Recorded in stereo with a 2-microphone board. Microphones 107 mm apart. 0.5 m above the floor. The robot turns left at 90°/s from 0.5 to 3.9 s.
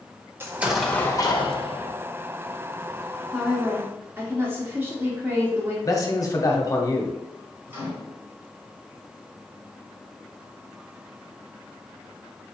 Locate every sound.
0.4 s an explosion: 155° right, 0.7 m; by 2.0 s 70° left, 0.7 m
3.3 s a woman speaking: 5° right (ahead or behind), 0.8 m; by 5.8 s 25° right (ahead or behind), 0.8 m
5.8 s a man speaking: 35° left (ahead or behind), 0.8 m
7.7 s a microwave: 25° right (ahead or behind), 2 m